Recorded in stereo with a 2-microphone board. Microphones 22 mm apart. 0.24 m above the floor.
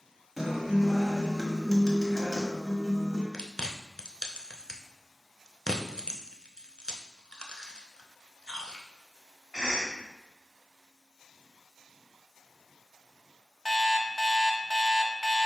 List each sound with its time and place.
0.4 s a guitar: 10° right (ahead or behind), 1.1 m
3.3 s chewing: 40° left (ahead or behind), 0.7 m
9.5 s a cough: 30° right (ahead or behind), 1.5 m
13.7 s an alarm clock: 15° right (ahead or behind), 0.6 m